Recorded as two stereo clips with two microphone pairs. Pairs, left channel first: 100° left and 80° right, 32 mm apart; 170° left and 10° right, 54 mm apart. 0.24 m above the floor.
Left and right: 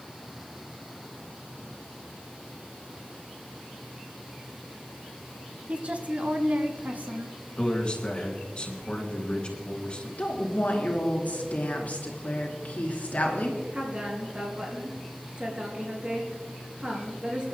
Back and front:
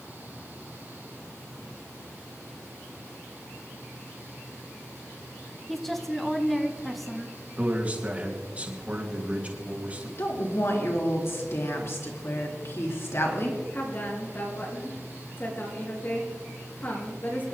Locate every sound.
5.7 s a woman speaking: 105° right, 1.2 m
7.6 s a man speaking: 45° left, 3 m
10.2 s a woman speaking: 135° left, 3.5 m
13.7 s a woman speaking: 140° right, 4 m